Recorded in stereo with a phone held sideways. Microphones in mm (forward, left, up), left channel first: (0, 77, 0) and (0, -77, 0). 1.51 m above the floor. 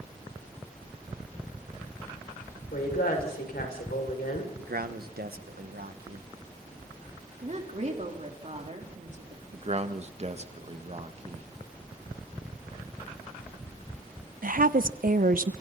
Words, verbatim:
Were you glad to see Castlewold again? The ground was desperately rocky. Do not grieve over it, Father. The ground was desperately rocky. To have his heirs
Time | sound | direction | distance
2.7 | a woman speaking | 85° left | 6.5 m
4.6 | a man speaking | 80° right | 1.8 m
7.4 | a woman speaking | 50° right (ahead or behind) | 4 m
9.5 | a man speaking | 45° right (ahead or behind) | 1.6 m
14.4 | a woman speaking | 65° right (ahead or behind) | 1.0 m